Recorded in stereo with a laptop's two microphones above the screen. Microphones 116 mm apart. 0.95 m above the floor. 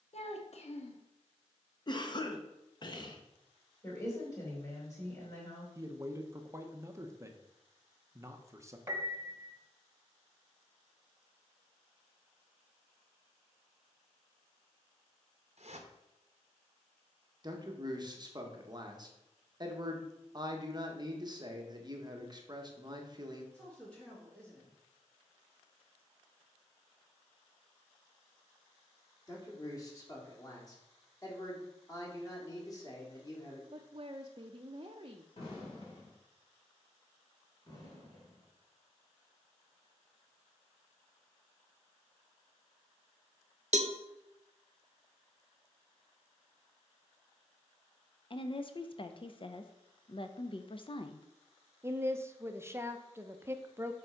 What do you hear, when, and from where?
0.1 s a child speaking: 60° left (ahead or behind), 0.6 m
1.9 s a cough: 40° left (ahead or behind), 0.8 m
3.8 s a woman speaking: 25° left (ahead or behind), 3 m
5.8 s a man speaking: 25° right (ahead or behind), 0.7 m
8.9 s a piano: 25° right (ahead or behind), 1.1 m
15.6 s a whoosh: 60° right (ahead or behind), 0.8 m
17.4 s a man speaking: 35° right (ahead or behind), 0.9 m
23.5 s a man speaking: 10° left (ahead or behind), 2 m
29.3 s a man speaking: 30° left (ahead or behind), 2.5 m
33.7 s a woman speaking: 40° right (ahead or behind), 0.5 m
35.4 s an explosion: 50° left (ahead or behind), 3.5 m
37.6 s an explosion: 40° left (ahead or behind), 2.5 m
43.7 s a cowbell: 70° right (ahead or behind), 0.5 m
48.3 s a woman speaking: 45° left (ahead or behind), 0.5 m
51.8 s a woman speaking: 20° right (ahead or behind), 0.6 m